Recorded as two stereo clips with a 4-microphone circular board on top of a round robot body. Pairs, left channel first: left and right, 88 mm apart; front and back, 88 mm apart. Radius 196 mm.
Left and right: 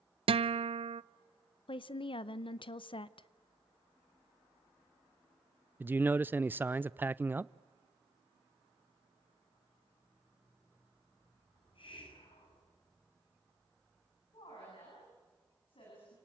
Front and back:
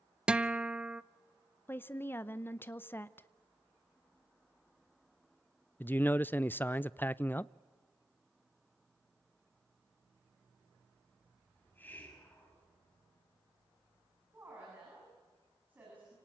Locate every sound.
0.3 s a guitar: 100° right, 0.5 m
1.7 s a woman speaking: 65° left, 0.7 m
5.8 s a man speaking: 45° right, 0.6 m
11.6 s a hiss: 70° left, 6 m
14.3 s a woman speaking: 110° left, 9 m